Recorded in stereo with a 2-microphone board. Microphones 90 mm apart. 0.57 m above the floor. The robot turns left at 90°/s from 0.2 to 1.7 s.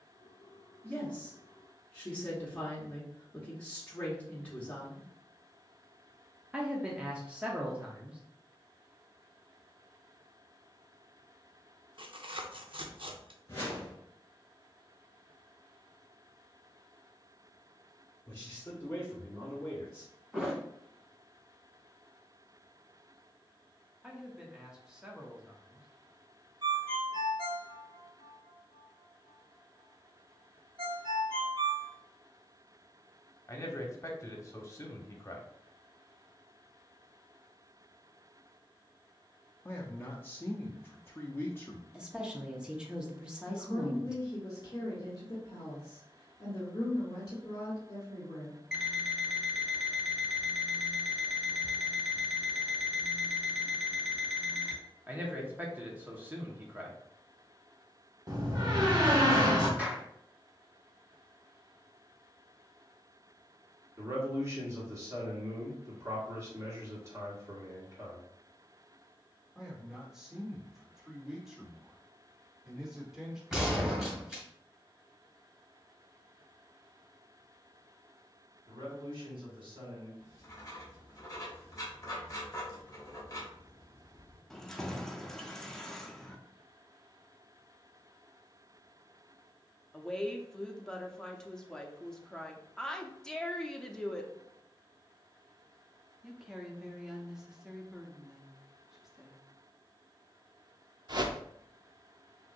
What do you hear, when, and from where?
0.8 s a woman speaking: 15° left (ahead or behind), 1.0 m
6.5 s a man speaking: 15° right (ahead or behind), 0.6 m
12.0 s tearing paper: 60° right (ahead or behind), 0.6 m
13.5 s a whoosh: 25° left (ahead or behind), 2.5 m
18.3 s a man speaking: 25° left (ahead or behind), 0.9 m
20.3 s a thud: 10° right (ahead or behind), 1.8 m
24.0 s a man speaking: 10° right (ahead or behind), 1.0 m
26.6 s a ringtone: 60° right (ahead or behind), 1.3 m
33.5 s a man speaking: 35° left (ahead or behind), 1.0 m
39.6 s a man speaking: 25° left (ahead or behind), 0.6 m
41.9 s a woman speaking: 10° right (ahead or behind), 0.9 m
43.5 s a woman speaking: 40° left (ahead or behind), 1.8 m
48.7 s an alarm clock: 5° right (ahead or behind), 2.5 m
55.1 s a man speaking: 20° right (ahead or behind), 1.0 m
58.3 s a door slam: 45° right (ahead or behind), 1.1 m
59.8 s a clap: 20° right (ahead or behind), 1.3 m
64.0 s a man speaking: 35° right (ahead or behind), 1.6 m
69.5 s a man speaking: 5° right (ahead or behind), 1.9 m
73.5 s a gunshot: 5° right (ahead or behind), 1.5 m
78.7 s a man speaking: 65° right (ahead or behind), 1.8 m
80.2 s writing: 35° left (ahead or behind), 1.9 m
84.5 s keys jangling: 5° left (ahead or behind), 0.6 m
89.9 s a woman speaking: 5° left (ahead or behind), 0.7 m
96.2 s a woman speaking: 5° right (ahead or behind), 0.8 m
101.1 s a whoosh: 50° right (ahead or behind), 0.5 m